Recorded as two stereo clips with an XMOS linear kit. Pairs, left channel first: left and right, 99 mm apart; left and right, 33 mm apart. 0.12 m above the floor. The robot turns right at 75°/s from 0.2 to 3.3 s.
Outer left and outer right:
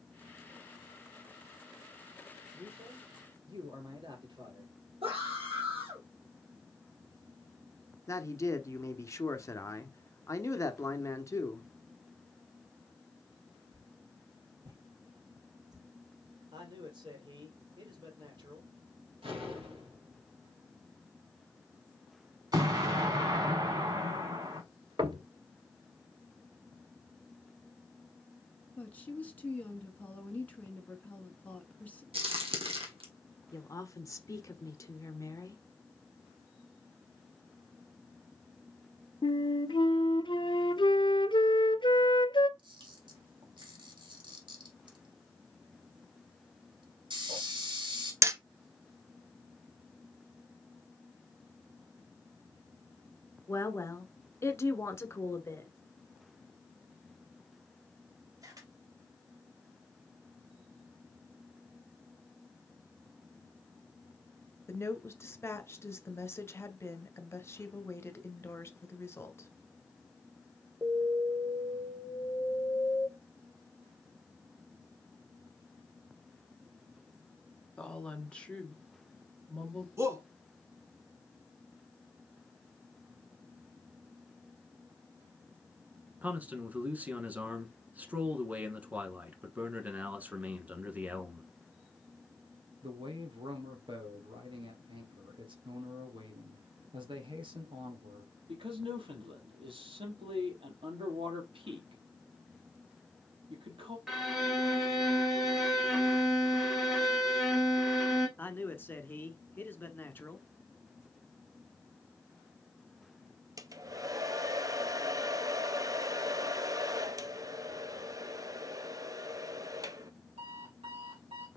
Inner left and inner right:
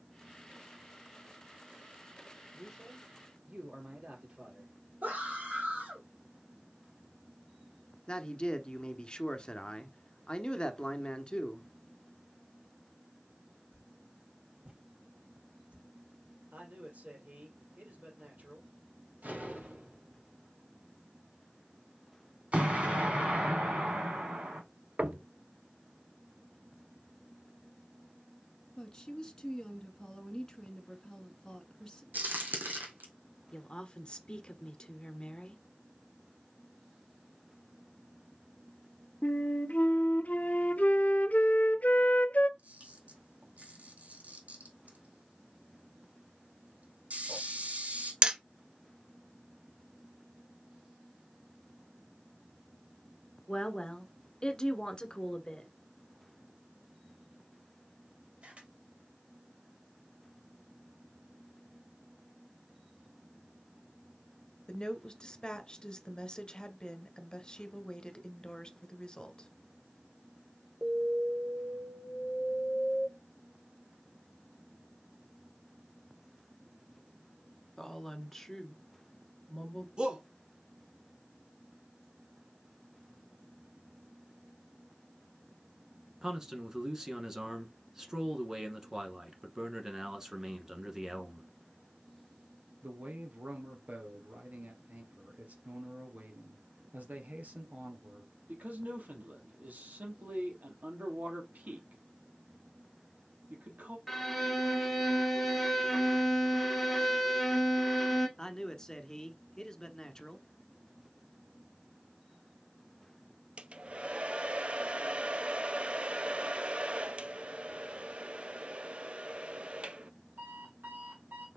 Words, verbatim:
You say you are my adopted father. That he did, you may be sure, said I. I knew that blind man, too. I knew it, said he. It is but natural. But she was too young to follow any train of repellent thought herself. You'll often speak of me to her, Mary. Well, well, it do want to cool a bit. The note was dispatched as the message had been, and Bathsheba waited indoors for the result. All untrue. Mumbled. Whoa! Coniston, with Lucy on his arm, strolled away in the twilight, but Bernard and Alice remained under the elm. The wave roamer bowed, riding at anchor, its owner awaiting, as they hastened onward. Because Newfoundland is simply an underwater peak, you could call... I knew it, said he. It is but natural.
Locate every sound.
2.5 s a man speaking: 175° right, 3.5 m; by 4.8 s 115° right, 3.5 m
5.0 s a scream: 75° right (ahead or behind), 4.5 m
8.1 s a man speaking: 30° left (ahead or behind), 1.2 m
13.7 s a whoosh: 45° right (ahead or behind), 3 m
16.5 s a man speaking: 55° right (ahead or behind), 5 m
19.2 s an explosion: 70° right (ahead or behind), 4 m
22.5 s an explosion: 40° right (ahead or behind), 3.5 m
25.0 s knocking: 50° right (ahead or behind), 1.2 m
28.8 s a woman speaking: 15° left (ahead or behind), 1.1 m
32.1 s a crack: 80° right, 3.5 m
33.5 s a woman speaking: 35° left (ahead or behind), 1.4 m
39.2 s a flute: 55° left (ahead or behind), 0.6 m
42.6 s a camera shutter: 55° right (ahead or behind), 3.5 m
48.2 s hammering: 30° right (ahead or behind), 1.0 m
53.5 s a woman speaking: 25° left (ahead or behind), 1.3 m
58.4 s a camera shutter: 40° right (ahead or behind), 3.5 m
64.7 s a woman speaking: 25° left (ahead or behind), 1.6 m
70.8 s an alarm: 10° right (ahead or behind), 1.2 m
77.8 s a woman speaking: 10° left (ahead or behind), 1.9 m
80.0 s a shout: 30° right (ahead or behind), 1.1 m
86.2 s a man speaking: 15° right (ahead or behind), 1.1 m
92.8 s a man speaking: 60° right (ahead or behind), 3 m
98.5 s a man speaking: 65° right (ahead or behind), 3.5 m
104.1 s a violin: 5° right (ahead or behind), 1.6 m
108.4 s a man speaking: 20° left (ahead or behind), 1.3 m
113.6 s a hair dryer: 35° right (ahead or behind), 0.5 m
120.4 s an alarm clock: 75° right (ahead or behind), 4.5 m